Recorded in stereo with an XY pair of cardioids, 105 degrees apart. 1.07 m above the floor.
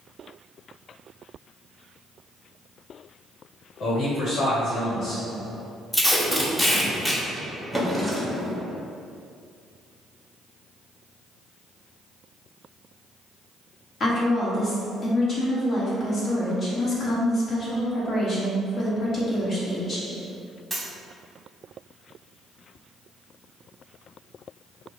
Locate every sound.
3.8 s a man speaking: 45° left, 1.9 m
5.9 s tape being pulled: 15° left, 0.8 m
7.7 s a drawer: 5° right, 0.8 m
14.0 s a woman speaking: 45° left, 1.4 m
20.7 s a dropped coin: 5° right, 1.3 m